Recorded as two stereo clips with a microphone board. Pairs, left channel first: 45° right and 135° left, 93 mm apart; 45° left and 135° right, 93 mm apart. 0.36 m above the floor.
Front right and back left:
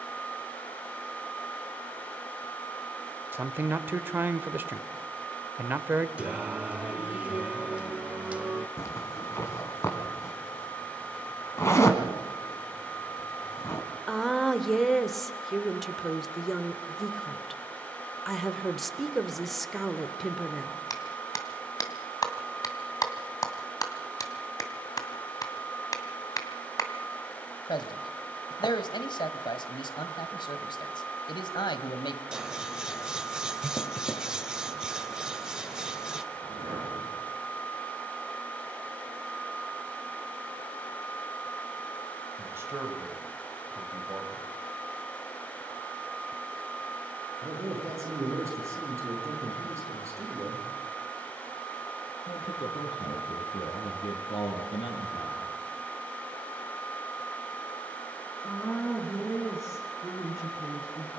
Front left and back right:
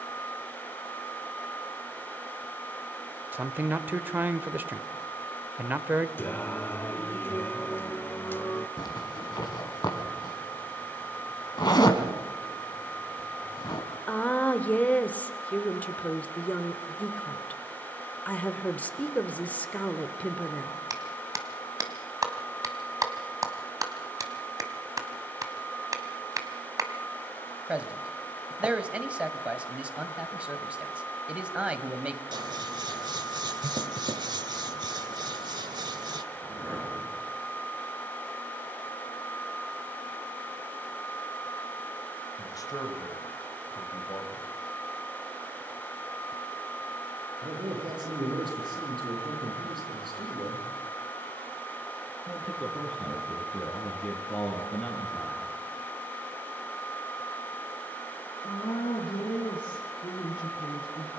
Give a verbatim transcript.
Something not too trying for the string, and not very... Ah, yes, here interposed the young Vicomte. I have heard speak of this Scarlet Pimpernel. President, if there is any sacrifice in this unhappy circumstance, it is I who will make... Disturb him, Count Barker. I don't know if that's any worse to sing to a drunken beast in the studio. Can't pick up our character for a hell gift fall off the mountaintop. Ah, yes, here interposed the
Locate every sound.
3.3 s a man speaking: 175° left, 0.9 m
6.2 s singing: 75° left, 0.7 m
8.8 s a zipper: 10° left, 2.5 m
14.1 s a woman speaking: 40° left, 1.2 m
20.9 s a clap: 90° right, 1.9 m
27.7 s a man speaking: 60° right, 1.6 m
32.3 s scissors: 145° right, 1.0 m
36.3 s a whoosh: 155° left, 5.5 m
42.4 s a man speaking: 80° left, 2.5 m
47.4 s a man speaking: 170° right, 8 m
52.3 s a man speaking: 40° right, 4.5 m
58.4 s a woman speaking: 40° left, 5 m